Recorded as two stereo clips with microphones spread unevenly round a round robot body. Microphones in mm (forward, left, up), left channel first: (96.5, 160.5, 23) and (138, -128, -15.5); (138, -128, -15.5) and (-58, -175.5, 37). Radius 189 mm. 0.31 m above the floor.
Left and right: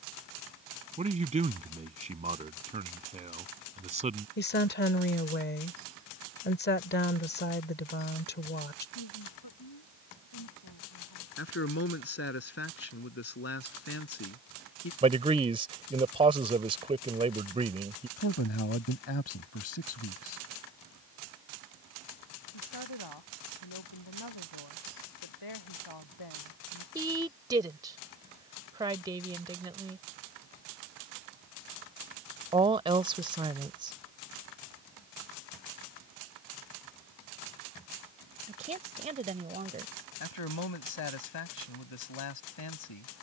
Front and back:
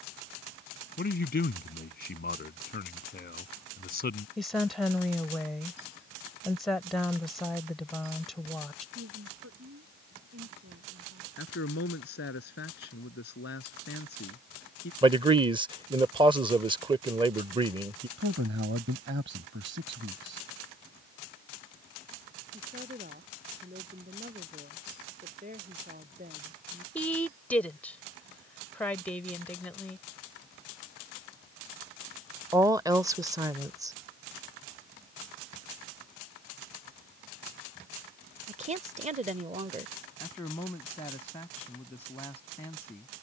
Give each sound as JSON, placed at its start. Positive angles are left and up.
{"t": 1.0, "sound": "a man speaking", "azimuth_deg": -15}
{"t": 4.4, "sound": "a woman speaking", "azimuth_deg": 75}
{"t": 8.9, "sound": "a woman speaking", "azimuth_deg": 140}
{"t": 11.4, "sound": "a man speaking", "azimuth_deg": 55}
{"t": 15.0, "sound": "a man speaking", "azimuth_deg": -95}
{"t": 18.2, "sound": "a man speaking", "azimuth_deg": 145}
{"t": 22.5, "sound": "a woman speaking", "azimuth_deg": 125}
{"t": 26.9, "sound": "a woman speaking", "azimuth_deg": -35}
{"t": 32.5, "sound": "a woman speaking", "azimuth_deg": -80}
{"t": 38.5, "sound": "a woman speaking", "azimuth_deg": -110}
{"t": 40.2, "sound": "a man speaking", "azimuth_deg": 90}